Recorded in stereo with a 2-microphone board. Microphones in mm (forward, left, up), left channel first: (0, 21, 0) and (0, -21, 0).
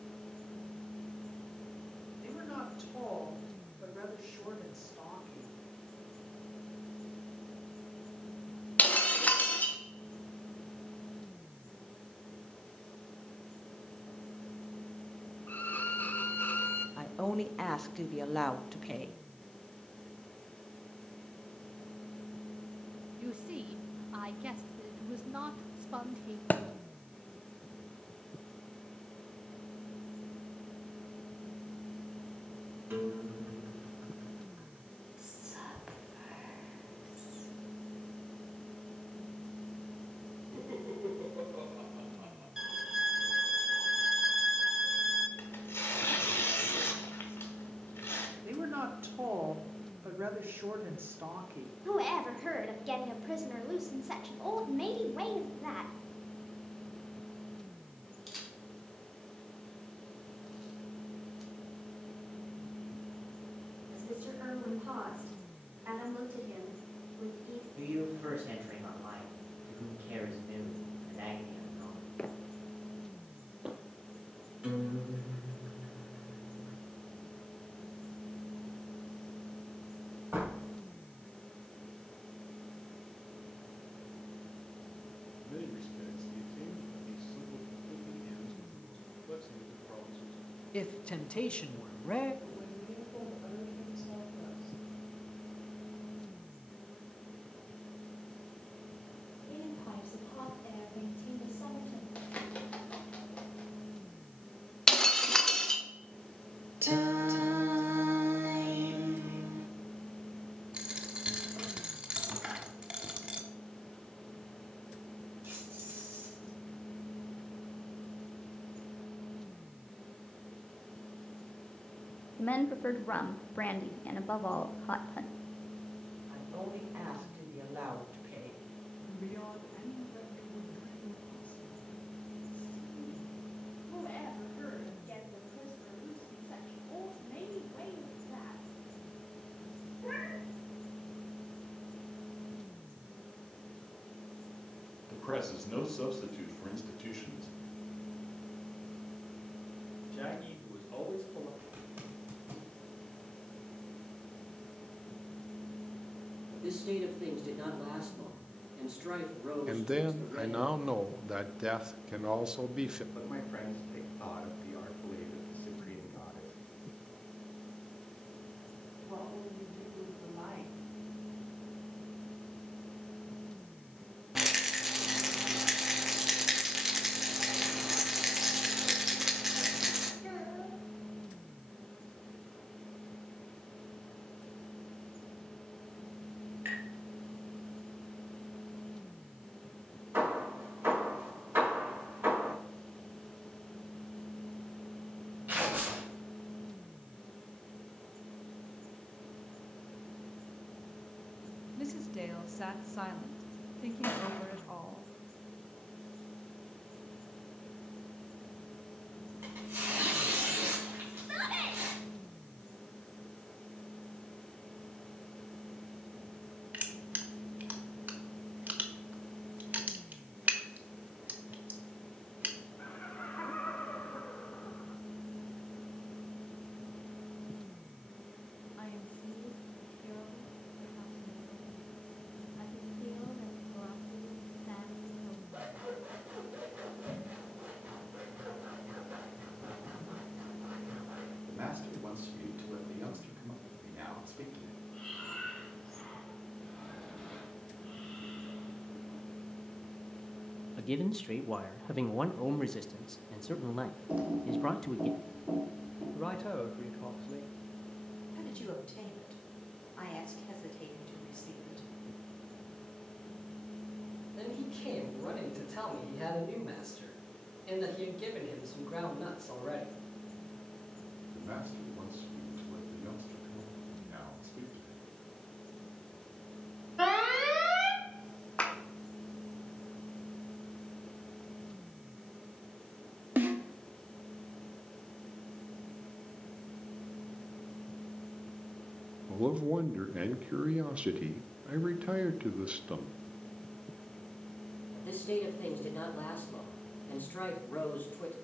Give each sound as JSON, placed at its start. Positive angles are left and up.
{"t": 2.2, "sound": "a woman speaking", "side_deg": 0, "distance_m": 3.0}
{"t": 8.8, "sound": "breaking glass", "side_deg": 45, "distance_m": 1.3}
{"t": 15.5, "sound": "a violin", "side_deg": 50, "distance_m": 0.6}
{"t": 17.0, "sound": "a woman speaking", "side_deg": 5, "distance_m": 0.6}
{"t": 23.2, "sound": "a woman speaking", "side_deg": -25, "distance_m": 0.5}
{"t": 26.5, "sound": "a thud", "side_deg": 45, "distance_m": 0.6}
{"t": 32.9, "sound": "a guitar", "side_deg": -60, "distance_m": 1.8}
{"t": 35.2, "sound": "whispering", "side_deg": -20, "distance_m": 1.8}
{"t": 40.5, "sound": "laughter", "side_deg": -70, "distance_m": 5.5}
{"t": 42.6, "sound": "a violin", "side_deg": -10, "distance_m": 0.7}
{"t": 45.4, "sound": "tearing paper", "side_deg": 85, "distance_m": 1.6}
{"t": 48.5, "sound": "a woman speaking", "side_deg": -65, "distance_m": 1.4}
{"t": 51.9, "sound": "a woman speaking", "side_deg": -5, "distance_m": 1.4}
{"t": 58.3, "sound": "a camera shutter", "side_deg": 0, "distance_m": 2.0}
{"t": 63.9, "sound": "a woman speaking", "side_deg": -65, "distance_m": 5.0}
{"t": 67.8, "sound": "a man speaking", "side_deg": -70, "distance_m": 4.0}
{"t": 72.2, "sound": "footsteps", "side_deg": 25, "distance_m": 0.7}
{"t": 74.6, "sound": "a guitar", "side_deg": -25, "distance_m": 4.0}
{"t": 80.3, "sound": "a door slam", "side_deg": -65, "distance_m": 3.0}
{"t": 85.4, "sound": "a man speaking", "side_deg": 15, "distance_m": 1.1}
{"t": 90.7, "sound": "a man speaking", "side_deg": 25, "distance_m": 0.7}
{"t": 92.4, "sound": "a woman speaking", "side_deg": 5, "distance_m": 3.0}
{"t": 99.5, "sound": "a woman speaking", "side_deg": 55, "distance_m": 2.5}
{"t": 102.2, "sound": "a bird", "side_deg": 30, "distance_m": 2.0}
{"t": 104.9, "sound": "breaking glass", "side_deg": 15, "distance_m": 1.0}
{"t": 106.8, "sound": "singing", "side_deg": -80, "distance_m": 0.9}
{"t": 110.7, "sound": "a dropped coin", "side_deg": -25, "distance_m": 1.2}
{"t": 115.4, "sound": "keys jangling", "side_deg": -80, "distance_m": 3.5}
{"t": 122.4, "sound": "a woman speaking", "side_deg": 40, "distance_m": 0.7}
{"t": 126.3, "sound": "a woman speaking", "side_deg": -70, "distance_m": 3.0}
{"t": 129.1, "sound": "a woman speaking", "side_deg": 40, "distance_m": 1.4}
{"t": 133.9, "sound": "a woman speaking", "side_deg": 30, "distance_m": 1.8}
{"t": 140.0, "sound": "a cat meowing", "side_deg": 0, "distance_m": 3.0}
{"t": 145.1, "sound": "a man speaking", "side_deg": 5, "distance_m": 2.0}
{"t": 150.1, "sound": "a man speaking", "side_deg": 25, "distance_m": 2.0}
{"t": 151.6, "sound": "a zipper", "side_deg": -60, "distance_m": 2.5}
{"t": 156.5, "sound": "a man speaking", "side_deg": -40, "distance_m": 1.6}
{"t": 159.7, "sound": "a man speaking", "side_deg": -20, "distance_m": 0.5}
{"t": 163.1, "sound": "a man speaking", "side_deg": 40, "distance_m": 1.5}
{"t": 169.0, "sound": "a woman speaking", "side_deg": -60, "distance_m": 5.0}
{"t": 174.3, "sound": "a rattle", "side_deg": -10, "distance_m": 1.1}
{"t": 180.2, "sound": "a child speaking", "side_deg": 0, "distance_m": 4.5}
{"t": 186.7, "sound": "tapping", "side_deg": -75, "distance_m": 3.5}
{"t": 190.1, "sound": "hammering", "side_deg": -85, "distance_m": 5.5}
{"t": 195.5, "sound": "tearing paper", "side_deg": -50, "distance_m": 2.5}
{"t": 201.8, "sound": "a woman speaking", "side_deg": 5, "distance_m": 0.7}
{"t": 204.0, "sound": "a gunshot", "side_deg": 60, "distance_m": 1.1}
{"t": 209.3, "sound": "tearing paper", "side_deg": -80, "distance_m": 4.0}
{"t": 211.3, "sound": "a shout", "side_deg": -30, "distance_m": 2.0}
{"t": 216.7, "sound": "crushing", "side_deg": -50, "distance_m": 1.1}
{"t": 222.8, "sound": "laughter", "side_deg": 40, "distance_m": 1.0}
{"t": 228.8, "sound": "a woman speaking", "side_deg": 35, "distance_m": 1.3}
{"t": 235.5, "sound": "scissors", "side_deg": -50, "distance_m": 3.0}
{"t": 241.5, "sound": "a man speaking", "side_deg": -60, "distance_m": 3.0}
{"t": 244.9, "sound": "breathing", "side_deg": 5, "distance_m": 4.5}
{"t": 250.8, "sound": "a man speaking", "side_deg": 10, "distance_m": 0.5}
{"t": 254.1, "sound": "typing on a keyboard", "side_deg": -40, "distance_m": 2.5}
{"t": 256.1, "sound": "a man speaking", "side_deg": 15, "distance_m": 0.6}
{"t": 258.4, "sound": "a woman speaking", "side_deg": 25, "distance_m": 2.5}
{"t": 264.4, "sound": "a man speaking", "side_deg": 10, "distance_m": 3.5}
{"t": 271.3, "sound": "a man speaking", "side_deg": -70, "distance_m": 5.0}
{"t": 277.0, "sound": "an alarm", "side_deg": -5, "distance_m": 1.6}
{"t": 278.6, "sound": "a clap", "side_deg": 30, "distance_m": 1.5}
{"t": 283.4, "sound": "a snare drum", "side_deg": -50, "distance_m": 0.9}
{"t": 289.3, "sound": "a man speaking", "side_deg": -30, "distance_m": 0.7}
{"t": 294.9, "sound": "a man speaking", "side_deg": 45, "distance_m": 2.0}